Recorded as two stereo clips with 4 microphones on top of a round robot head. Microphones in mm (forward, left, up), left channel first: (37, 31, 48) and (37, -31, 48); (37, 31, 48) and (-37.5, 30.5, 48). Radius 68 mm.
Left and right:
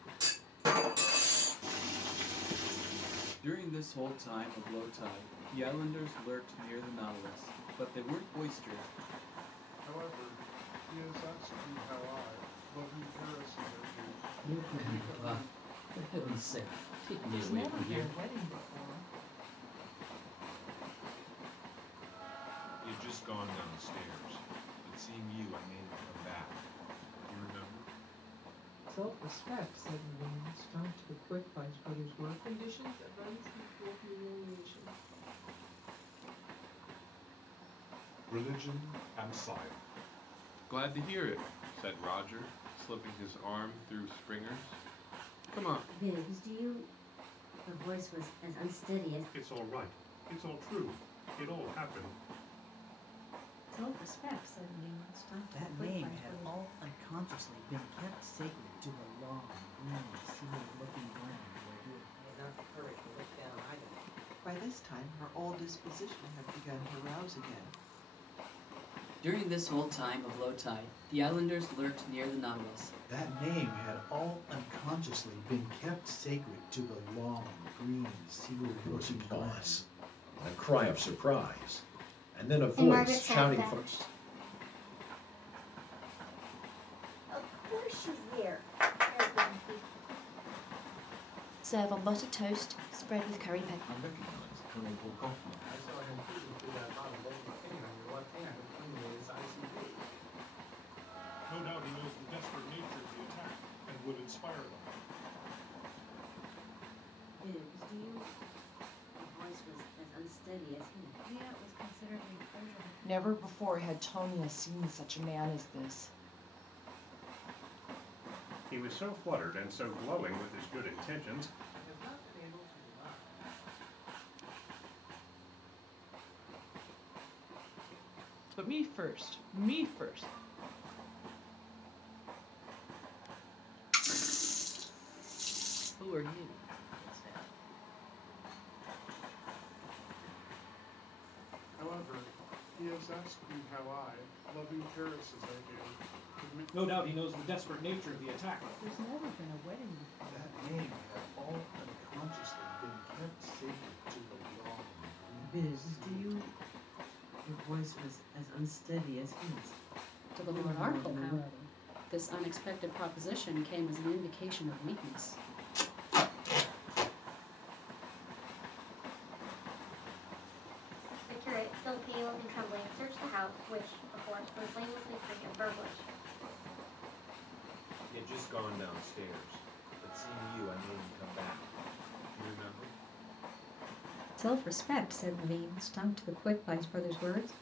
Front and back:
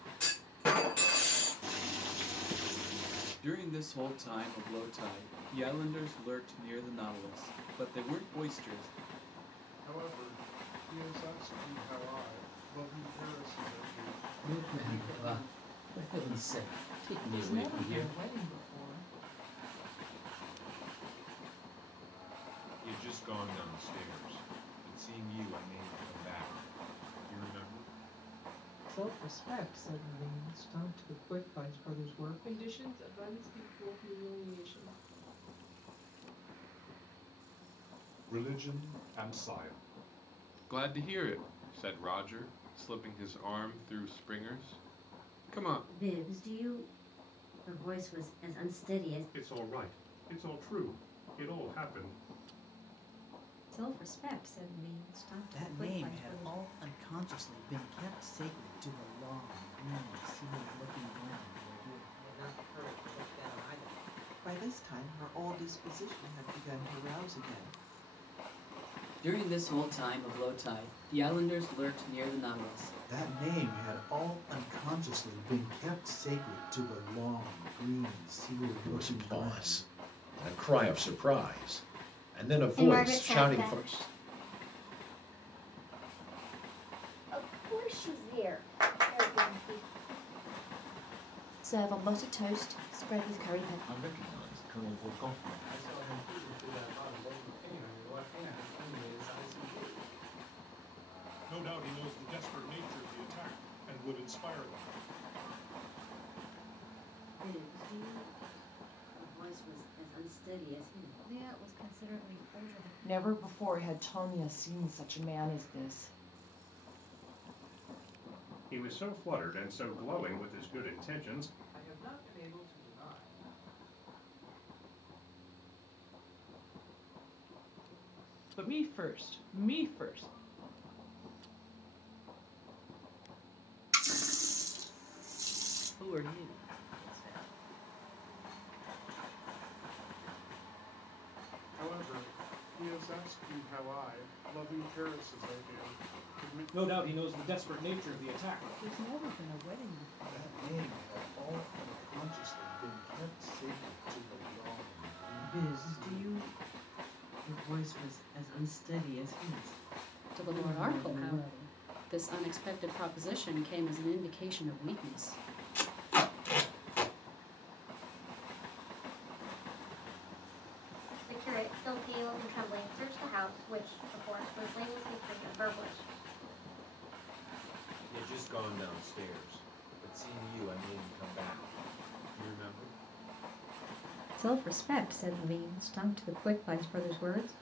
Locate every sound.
0.2 s a clunk: 75° right, 1.2 m
1.6 s boiling: 115° right, 1.4 m
3.4 s a man speaking: 105° left, 0.7 m
9.8 s a man speaking: 140° right, 2.5 m
14.4 s a man speaking: 145° right, 0.8 m
17.2 s a woman speaking: 10° left, 1.2 m
22.8 s a man speaking: 145° left, 1.0 m
28.9 s a woman speaking: 70° right, 1.5 m
32.4 s a woman speaking: 95° right, 1.6 m
38.3 s a man speaking: 160° right, 1.5 m
40.7 s a man speaking: 60° left, 0.7 m
45.9 s a woman speaking: 75° right, 1.0 m
49.3 s a man speaking: 5° left, 1.2 m
53.7 s a woman speaking: 65° left, 1.3 m
55.5 s a man speaking: 100° right, 0.6 m
62.2 s a man speaking: 130° right, 2.5 m
64.4 s a woman speaking: 155° left, 1.4 m
69.2 s a man speaking: 25° right, 1.2 m
73.1 s a man speaking: 150° left, 1.2 m
78.8 s a man speaking: 100° left, 1.1 m
82.8 s a woman speaking: 70° right, 1.7 m
87.3 s a woman speaking: 110° right, 1.7 m
88.8 s a clap: 160° right, 1.3 m
91.6 s a woman speaking: 10° left, 0.8 m
93.9 s a man speaking: 120° left, 1.2 m
95.6 s a man speaking: 135° right, 2.5 m
101.5 s a man speaking: 95° left, 1.3 m
107.3 s a woman speaking: straight behind, 1.4 m
111.2 s a woman speaking: 160° right, 0.7 m
113.0 s a woman speaking: 20° left, 0.8 m
118.7 s a man speaking: 50° right, 1.0 m
121.7 s a man speaking: 70° right, 2 m
128.6 s a woman speaking: 30° right, 0.8 m
133.9 s a running tap: 170° left, 0.7 m
136.0 s a man speaking: 35° left, 0.8 m
141.8 s a man speaking: 130° left, 1.0 m
146.7 s a man speaking: 165° left, 0.8 m
148.7 s a woman speaking: 130° right, 0.6 m
150.3 s a man speaking: 145° right, 2.5 m
155.4 s a woman speaking: 75° right, 1.4 m
160.4 s a woman speaking: 125° left, 0.8 m
165.8 s tape being pulled: 65° left, 0.7 m
171.3 s a woman speaking: 145° right, 3 m
178.1 s a man speaking: 125° right, 1.7 m
184.4 s a woman speaking: 150° left, 0.7 m